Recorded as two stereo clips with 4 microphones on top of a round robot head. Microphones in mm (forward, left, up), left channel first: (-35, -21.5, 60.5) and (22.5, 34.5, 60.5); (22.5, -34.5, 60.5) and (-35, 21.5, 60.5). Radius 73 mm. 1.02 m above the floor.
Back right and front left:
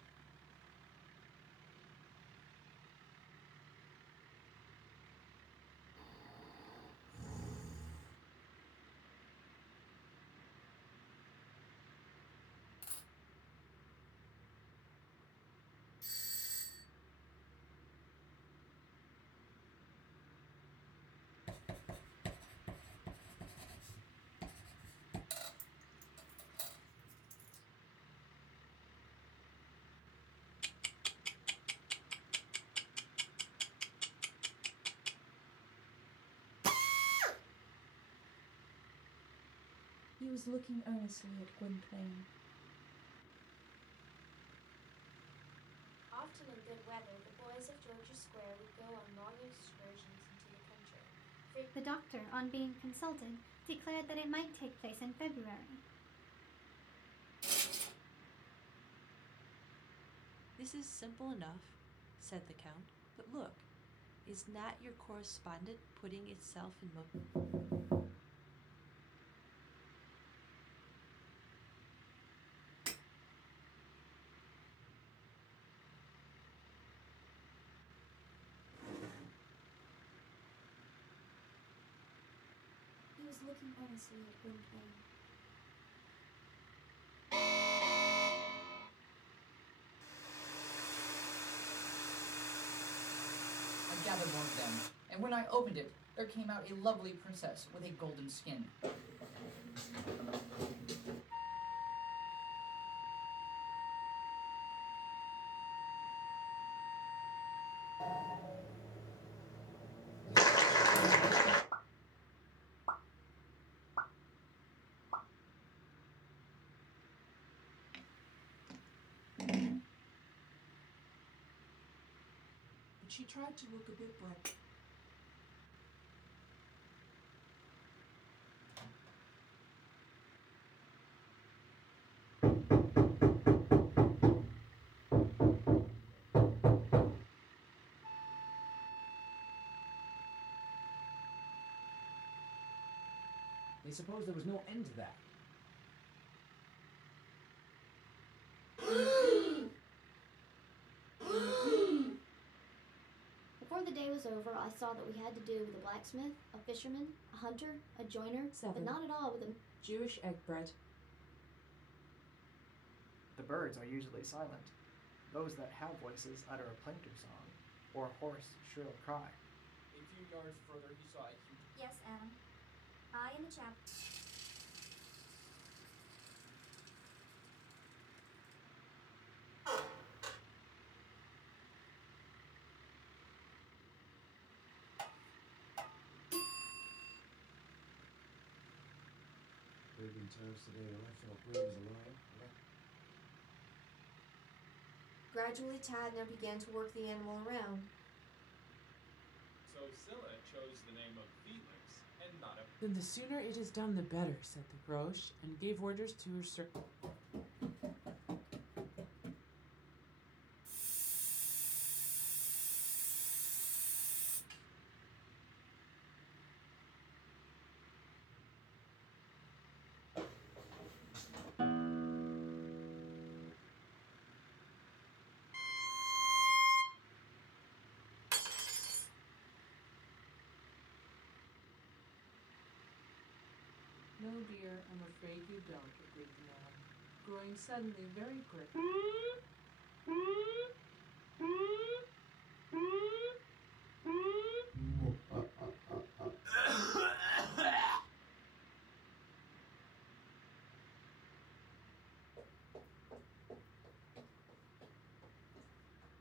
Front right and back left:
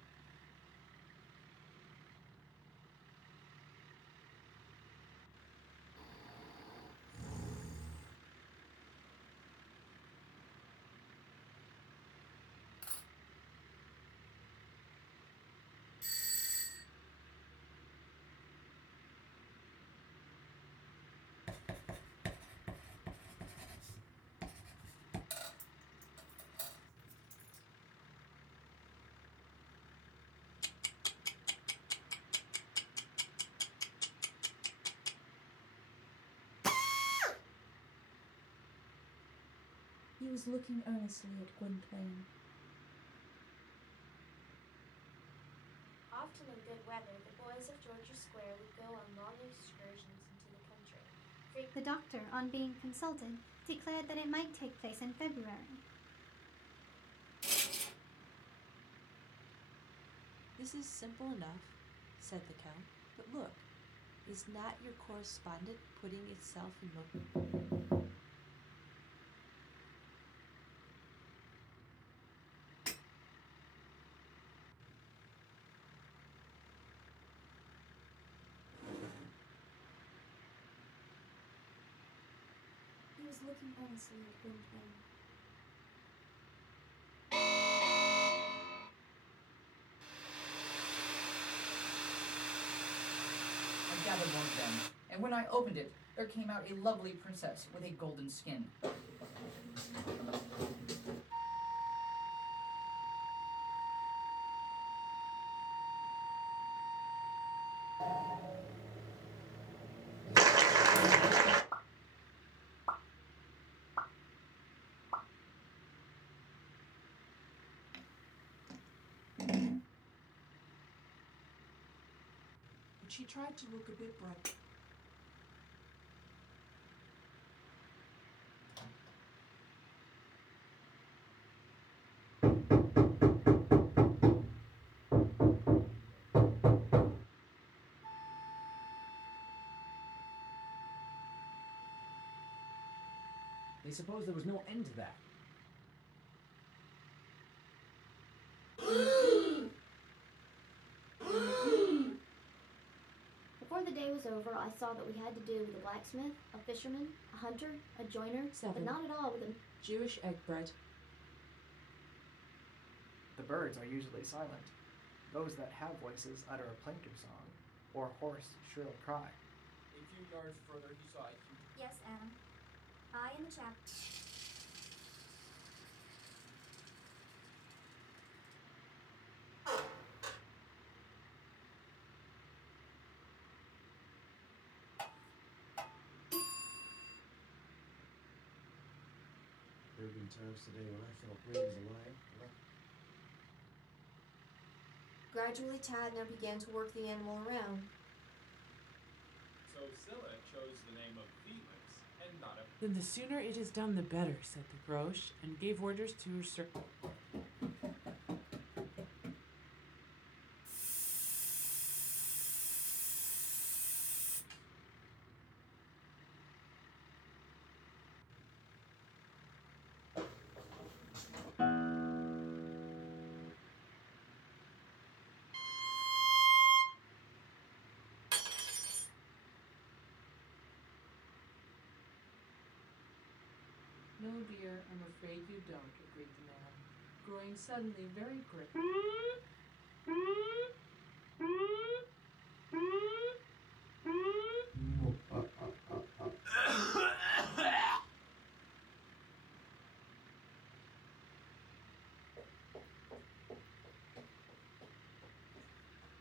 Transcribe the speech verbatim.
He was looking earnestly at Gwynplaine. Often in good weather, the boys of George's Square would go on long excursions into the country. Fre- the doctor, on being consulted, declared that it might take place in February. This is simple enough, said the Count. But look, is not your correspondent putting itself in motion? He was looking earnestly at Gwynplaine. I gathered one of them, and when I opened it, there came out a lovely princess with a golden skin. She tried to look a bit bright. They supposed there was no end to that. Before the day was over, I saw that we had to do with a blacksmith, a fisherman, a hunter, a joiner, Seven. But not at all with a Jewish egg bread. The birds are usually silent. Those that have voices utter a plaintive song, or hoarse, shrill cry. A few yards further, he saw a huge... Yes, Adam. I and the chap... There have been times today when I felt brave as a lion. Gradually, Tad now began to work the animal around. So Scylla chose the name of Felix, and not a... Then the sooner it is done, the better, said the Groche, and gave orders to her circle. No, dear, I'm afraid you don't, agreed the man, growing suddenly very gray.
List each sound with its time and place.
6.0 s snoring: 80° right, 1.2 m
12.8 s a dropped coin: 120° right, 0.5 m
16.0 s a doorbell: 145° right, 1.6 m
21.5 s writing: 145° right, 1.5 m
25.3 s a dropped coin: 70° left, 1.4 m
30.6 s ticking: 60° right, 0.5 m
36.6 s a drill: 40° left, 0.6 m
40.2 s a woman speaking: 65° right, 0.8 m
46.1 s a woman speaking: 25° left, 1.7 m
51.8 s a woman speaking: 80° right, 0.8 m
57.4 s a rattle: 40° left, 1.3 m
60.6 s a woman speaking: 125° left, 0.5 m
67.1 s knocking: 60° left, 0.9 m
72.9 s breaking glass: 30° left, 1.7 m
78.7 s a drawer: 95° left, 0.6 m
83.2 s a woman speaking: 85° left, 1.5 m
87.3 s an alarm: 35° left, 1.6 m
90.0 s a hair dryer: 155° right, 0.5 m
93.9 s a man speaking: 15° left, 1.5 m
98.8 s footsteps: 90° right, 1.2 m; by 101.2 s 15° left, 1.2 m
101.3 s a flute: 160° left, 0.6 m
108.0 s a sliding door: straight behind, 0.6 m
110.4 s a clap: straight behind, 0.6 m
111.7 s a pop: 110° right, 0.6 m
117.9 s scissors: 120° left, 0.7 m
123.0 s a woman speaking: 55° left, 1.0 m
124.5 s breaking glass: 75° right, 0.6 m
128.7 s a microwave: 15° right, 0.8 m
132.4 s hammering: straight behind, 0.6 m
138.0 s a flute: 10° right, 1.1 m
143.8 s a man speaking: 90° right, 0.6 m
148.8 s breathing: 55° right, 1.1 m
151.2 s breathing: 80° left, 0.6 m
153.6 s a woman speaking: 25° left, 1.2 m
158.5 s a woman speaking: 170° left, 0.5 m
163.4 s a man speaking: 175° left, 0.8 m
169.9 s a man speaking: 75° left, 1.2 m
171.8 s a woman speaking: 85° left, 1.4 m
173.9 s frying: 95° left, 1.3 m
179.7 s a squeak: 90° left, 0.8 m
185.0 s tapping: 25° left, 1.8 m
186.3 s a bell: 40° left, 1.2 m
189.9 s a man speaking: 125° right, 1.3 m
191.5 s a cowbell: 60° left, 0.8 m
195.3 s a woman speaking: 85° right, 1.7 m
199.7 s a man speaking: 15° left, 1.6 m
202.8 s a woman speaking: 170° right, 0.7 m
206.7 s running footsteps: 40° left, 1.8 m; by 209.4 s 150° right, 1.2 m
210.7 s a hiss: 10° left, 1.2 m
214.5 s a snare drum: 75° left, 1.3 m
220.2 s footsteps: 130° left, 1.1 m; by 221.5 s 5° right, 1.1 m
221.6 s a guitar: 30° left, 1.1 m
225.5 s a violin: 105° left, 0.7 m
228.3 s cutlery clinking: 100° left, 0.7 m
234.2 s a woman speaking: 75° left, 1.3 m
238.7 s an alarm: 45° left, 1.3 m
244.7 s laughter: 30° left, 1.8 m
246.4 s a cough: 35° left, 1.0 m
252.4 s footsteps: 60° left, 1.6 m; by 256.1 s 95° right, 1.6 m